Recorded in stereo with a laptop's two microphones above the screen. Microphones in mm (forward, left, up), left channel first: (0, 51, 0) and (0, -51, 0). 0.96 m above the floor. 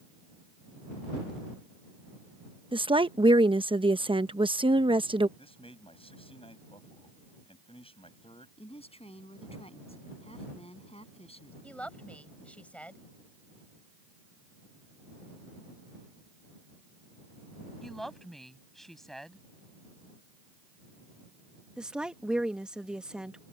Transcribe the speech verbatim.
The slight weariness of the ascent was soon rested away. This made my sixty-ninth buffalo and finished my third. In his train were the Tritons, half men, half fishes. He loved me, she said. He loved me, she said. The slight weariness of the ascent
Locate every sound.
2.7 s a woman speaking: 55° right (ahead or behind)
5.4 s a man speaking: 65° left (ahead or behind)
8.6 s a woman speaking: 75° left (ahead or behind)
11.6 s a woman speaking: 10° left (ahead or behind)
17.8 s a woman speaking: centre (ahead or behind)
21.8 s a woman speaking: 5° right (ahead or behind)